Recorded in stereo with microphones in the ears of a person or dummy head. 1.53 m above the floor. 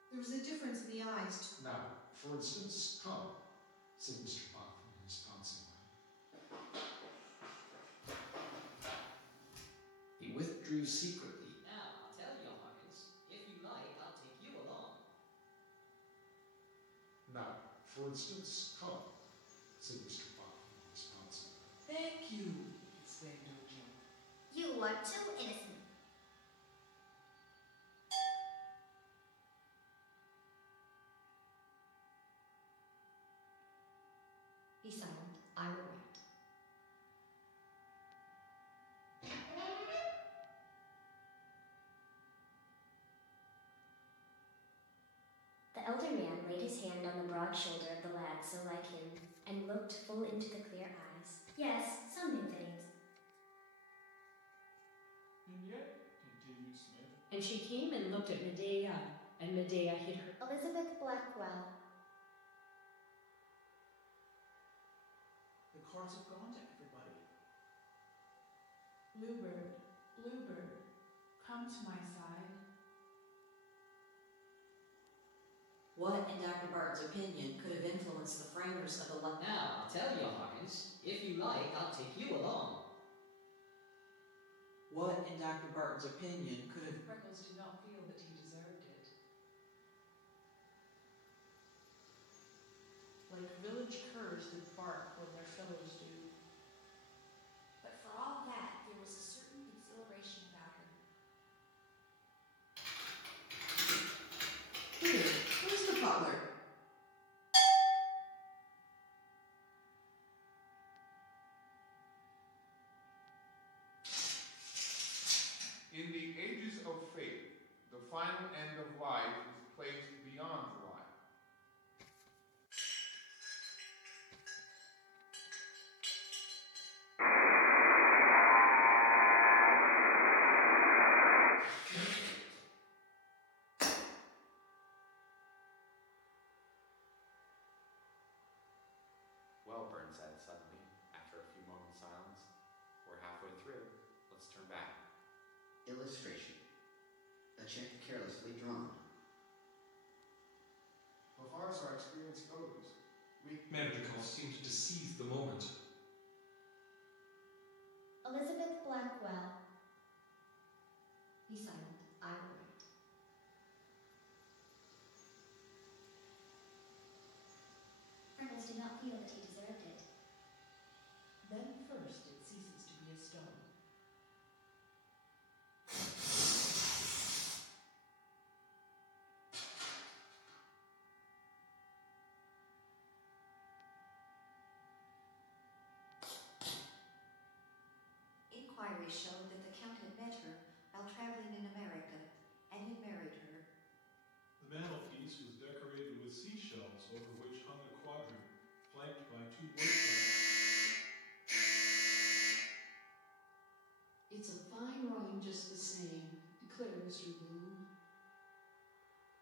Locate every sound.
0.1 s a woman speaking: 70° left (ahead or behind), 1.6 m
1.6 s a man speaking: 35° left (ahead or behind), 2.0 m
6.3 s running footsteps: centre (ahead or behind), 1.5 m
8.0 s dripping: 85° left, 1.2 m
10.2 s a man speaking: 65° left (ahead or behind), 1.1 m
11.6 s a man speaking: 60° right (ahead or behind), 0.8 m
17.3 s a man speaking: 40° right (ahead or behind), 0.6 m
21.9 s a woman speaking: 15° left (ahead or behind), 1.3 m
24.5 s a woman speaking: 65° left (ahead or behind), 0.8 m
28.1 s a bell: 30° right (ahead or behind), 1.0 m
34.8 s a woman speaking: 40° right (ahead or behind), 0.6 m
39.2 s a squeak: centre (ahead or behind), 1.3 m
45.7 s a woman speaking: 10° right (ahead or behind), 0.6 m
51.6 s a woman speaking: 50° left (ahead or behind), 1.2 m
55.5 s a man speaking: 15° right (ahead or behind), 1.0 m
57.3 s a woman speaking: 75° left (ahead or behind), 1.0 m
60.4 s a woman speaking: 10° right (ahead or behind), 0.6 m
65.7 s a woman speaking: 60° left (ahead or behind), 1.0 m
69.1 s a woman speaking: 30° left (ahead or behind), 0.9 m
76.0 s a woman speaking: 35° right (ahead or behind), 0.9 m
79.4 s a man speaking: 65° left (ahead or behind), 1.0 m
84.9 s a woman speaking: 30° left (ahead or behind), 1.4 m
87.1 s a woman speaking: 5° right (ahead or behind), 1.4 m
93.3 s a woman speaking: 20° left (ahead or behind), 0.7 m
97.8 s a woman speaking: 25° left (ahead or behind), 0.9 m
102.8 s typing on a keyboard: 10° right (ahead or behind), 1.1 m
105.0 s a woman speaking: 45° right (ahead or behind), 1.6 m
107.5 s a bell: 25° left (ahead or behind), 1.3 m
114.0 s crumpling: 20° left (ahead or behind), 1.3 m
115.9 s a man speaking: 10° right (ahead or behind), 0.9 m
122.7 s a clink: 5° left (ahead or behind), 0.8 m
127.2 s a buzzer: 10° left (ahead or behind), 0.7 m
131.6 s a squeak: 40° left (ahead or behind), 0.7 m
133.8 s breaking glass: 35° left (ahead or behind), 0.8 m
139.7 s a man speaking: centre (ahead or behind), 0.7 m
145.9 s a man speaking: centre (ahead or behind), 1.1 m
151.4 s a man speaking: 30° left (ahead or behind), 1.7 m
153.7 s a man speaking: 70° left (ahead or behind), 0.7 m
158.2 s a woman speaking: 35° right (ahead or behind), 0.7 m
161.5 s a woman speaking: 65° right (ahead or behind), 0.9 m
168.4 s a woman speaking: 70° left (ahead or behind), 1.5 m
171.4 s a woman speaking: 55° left (ahead or behind), 0.7 m
175.9 s tearing paper: 15° right (ahead or behind), 1.0 m
179.5 s crushing: 35° left (ahead or behind), 1.8 m
186.2 s writing: 35° left (ahead or behind), 0.5 m
188.5 s a woman speaking: 10° left (ahead or behind), 0.8 m
194.6 s a man speaking: 65° left (ahead or behind), 1.6 m
199.8 s an alarm: 10° left (ahead or behind), 1.5 m
204.3 s a woman speaking: 20° left (ahead or behind), 1.8 m